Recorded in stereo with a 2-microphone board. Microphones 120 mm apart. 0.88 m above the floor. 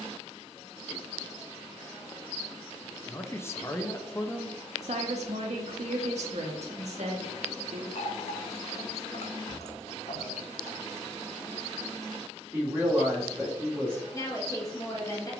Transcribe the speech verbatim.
Aren't you sorry for them? Cyrus Marty cleared his throat and said, he realized that he was... Now it takes more than that.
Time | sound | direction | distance
3.1 | a man speaking | 20° left (ahead or behind) | 0.6 m
4.8 | a woman speaking | 70° right (ahead or behind) | 1.0 m
8.0 | a running tap | 65° left (ahead or behind) | 0.7 m
12.5 | a woman speaking | 15° right (ahead or behind) | 2.5 m
14.1 | a woman speaking | 30° left (ahead or behind) | 1.6 m